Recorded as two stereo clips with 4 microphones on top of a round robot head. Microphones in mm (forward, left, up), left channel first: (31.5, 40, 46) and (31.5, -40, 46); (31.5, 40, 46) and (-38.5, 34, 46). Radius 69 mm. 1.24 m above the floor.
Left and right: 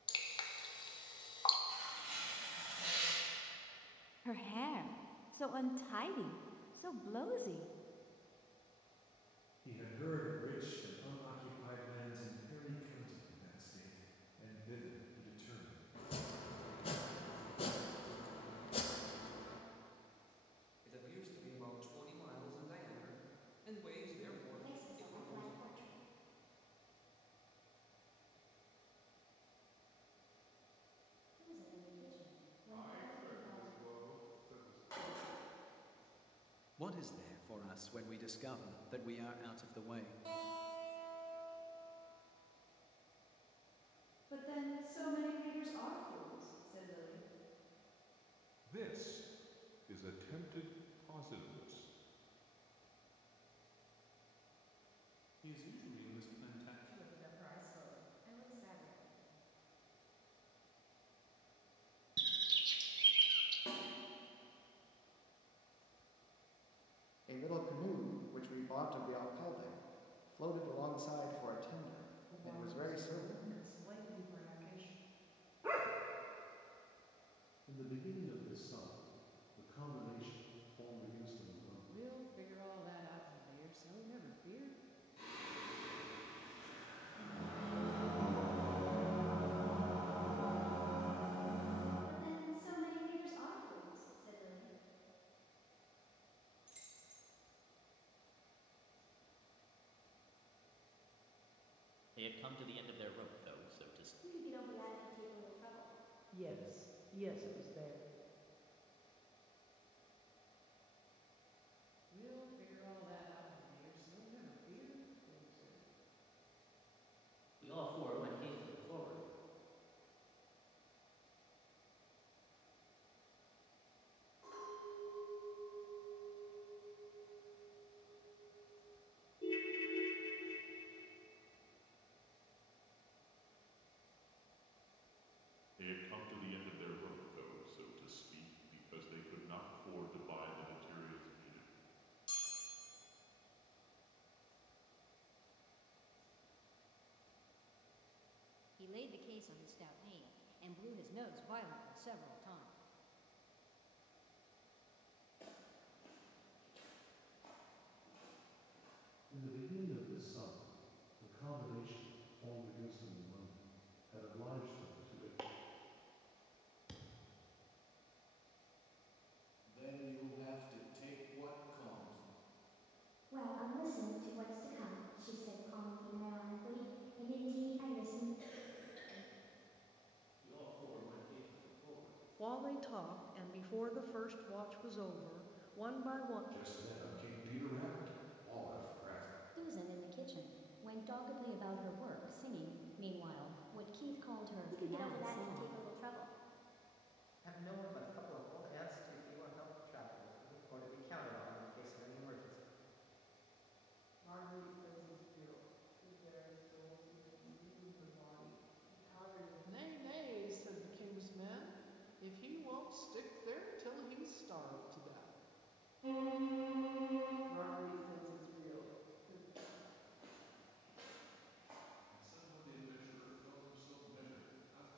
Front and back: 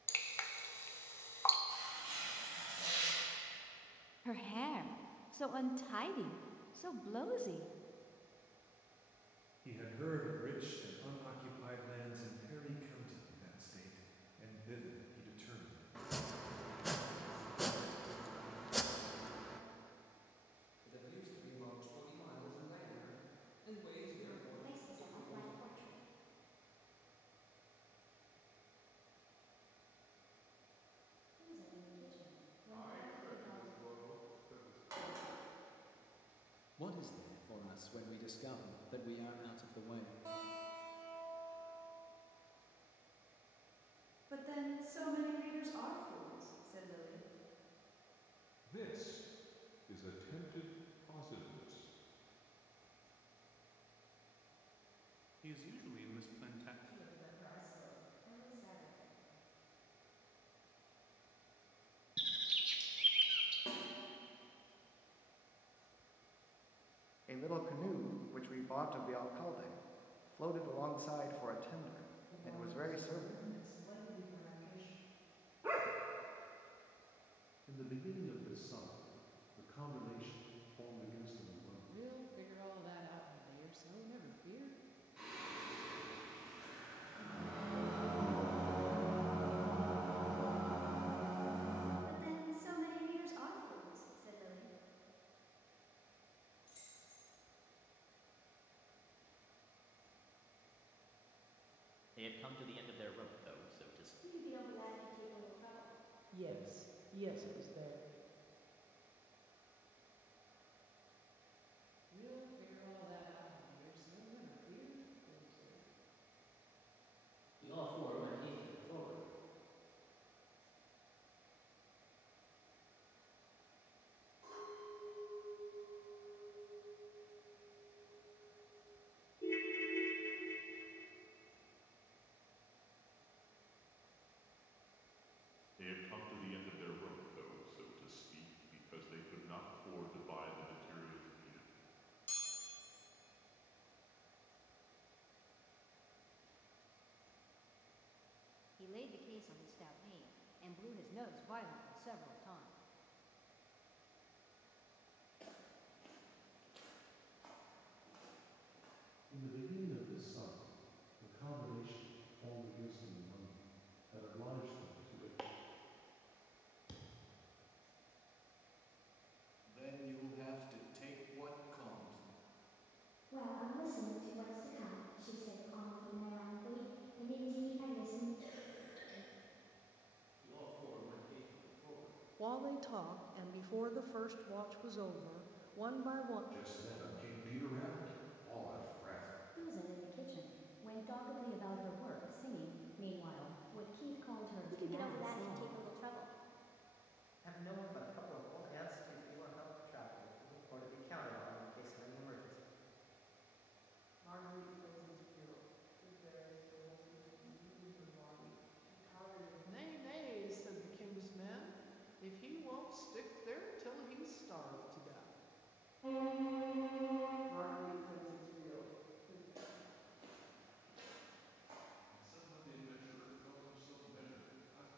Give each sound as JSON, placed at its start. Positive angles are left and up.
{"t": 0.1, "sound": "dripping", "azimuth_deg": 65, "distance_m": 0.6}
{"t": 1.7, "sound": "tearing paper", "azimuth_deg": -165, "distance_m": 4.0}
{"t": 4.2, "sound": "a woman speaking", "azimuth_deg": 55, "distance_m": 0.6}
{"t": 9.7, "sound": "a man speaking", "azimuth_deg": 115, "distance_m": 1.2}
{"t": 15.9, "sound": "chopping", "azimuth_deg": 95, "distance_m": 0.7}
{"t": 20.9, "sound": "a man speaking", "azimuth_deg": 10, "distance_m": 2.0}
{"t": 24.5, "sound": "a woman speaking", "azimuth_deg": -120, "distance_m": 2.0}
{"t": 31.4, "sound": "a woman speaking", "azimuth_deg": -140, "distance_m": 2.0}
{"t": 32.7, "sound": "a man speaking", "azimuth_deg": -90, "distance_m": 1.1}
{"t": 34.9, "sound": "a crack", "azimuth_deg": 150, "distance_m": 3.5}
{"t": 36.8, "sound": "a man speaking", "azimuth_deg": 10, "distance_m": 0.7}
{"t": 40.2, "sound": "a guitar", "azimuth_deg": -115, "distance_m": 2.5}
{"t": 44.3, "sound": "a woman speaking", "azimuth_deg": 140, "distance_m": 2.0}
{"t": 48.7, "sound": "a man speaking", "azimuth_deg": -35, "distance_m": 1.0}
{"t": 55.4, "sound": "a man speaking", "azimuth_deg": 115, "distance_m": 1.0}
{"t": 56.8, "sound": "a man speaking", "azimuth_deg": -25, "distance_m": 1.5}
{"t": 62.2, "sound": "a bird", "azimuth_deg": -95, "distance_m": 0.8}
{"t": 63.7, "sound": "a snare drum", "azimuth_deg": 45, "distance_m": 1.5}
{"t": 67.3, "sound": "a man speaking", "azimuth_deg": 75, "distance_m": 1.0}
{"t": 72.3, "sound": "a woman speaking", "azimuth_deg": -15, "distance_m": 2.5}
{"t": 75.6, "sound": "a dog barking", "azimuth_deg": -135, "distance_m": 0.7}
{"t": 77.7, "sound": "a man speaking", "azimuth_deg": 75, "distance_m": 1.2}
{"t": 81.9, "sound": "a woman speaking", "azimuth_deg": -145, "distance_m": 0.6}
{"t": 85.2, "sound": "singing", "azimuth_deg": 105, "distance_m": 4.0}
{"t": 92.1, "sound": "a woman speaking", "azimuth_deg": 135, "distance_m": 1.9}
{"t": 96.7, "sound": "keys jangling", "azimuth_deg": -10, "distance_m": 2.0}
{"t": 102.2, "sound": "a man speaking", "azimuth_deg": -90, "distance_m": 0.7}
{"t": 104.2, "sound": "a woman speaking", "azimuth_deg": 35, "distance_m": 1.4}
{"t": 106.3, "sound": "a woman speaking", "azimuth_deg": -170, "distance_m": 0.9}
{"t": 112.1, "sound": "a woman speaking", "azimuth_deg": -155, "distance_m": 1.1}
{"t": 117.6, "sound": "a man speaking", "azimuth_deg": 20, "distance_m": 2.5}
{"t": 124.4, "sound": "a clink", "azimuth_deg": -175, "distance_m": 3.5}
{"t": 129.4, "sound": "a ringtone", "azimuth_deg": 60, "distance_m": 0.6}
{"t": 135.8, "sound": "a man speaking", "azimuth_deg": -80, "distance_m": 1.2}
{"t": 142.3, "sound": "a chime", "azimuth_deg": 70, "distance_m": 3.0}
{"t": 148.8, "sound": "a woman speaking", "azimuth_deg": -80, "distance_m": 0.5}
{"t": 155.4, "sound": "footsteps", "azimuth_deg": 60, "distance_m": 1.3}
{"t": 159.3, "sound": "a man speaking", "azimuth_deg": -170, "distance_m": 2.5}
{"t": 165.4, "sound": "chopping", "azimuth_deg": -85, "distance_m": 0.6}
{"t": 166.9, "sound": "a thud", "azimuth_deg": 15, "distance_m": 1.0}
{"t": 169.7, "sound": "a man speaking", "azimuth_deg": 85, "distance_m": 2.0}
{"t": 173.3, "sound": "a woman speaking", "azimuth_deg": -35, "distance_m": 1.9}
{"t": 178.4, "sound": "a cough", "azimuth_deg": 15, "distance_m": 3.0}
{"t": 180.4, "sound": "a man speaking", "azimuth_deg": 150, "distance_m": 4.0}
{"t": 182.4, "sound": "a woman speaking", "azimuth_deg": 175, "distance_m": 0.6}
{"t": 186.5, "sound": "a man speaking", "azimuth_deg": -75, "distance_m": 2.5}
{"t": 189.6, "sound": "a woman speaking", "azimuth_deg": -55, "distance_m": 1.0}
{"t": 194.7, "sound": "a woman speaking", "azimuth_deg": -145, "distance_m": 0.7}
{"t": 197.4, "sound": "a man speaking", "azimuth_deg": 50, "distance_m": 1.8}
{"t": 204.2, "sound": "a woman speaking", "azimuth_deg": 95, "distance_m": 3.0}
{"t": 209.7, "sound": "a woman speaking", "azimuth_deg": -80, "distance_m": 0.9}
{"t": 216.0, "sound": "a violin", "azimuth_deg": -85, "distance_m": 1.3}
{"t": 217.5, "sound": "a woman speaking", "azimuth_deg": -95, "distance_m": 1.9}
{"t": 219.6, "sound": "footsteps", "azimuth_deg": -120, "distance_m": 1.5}
{"t": 222.1, "sound": "a man speaking", "azimuth_deg": -95, "distance_m": 3.0}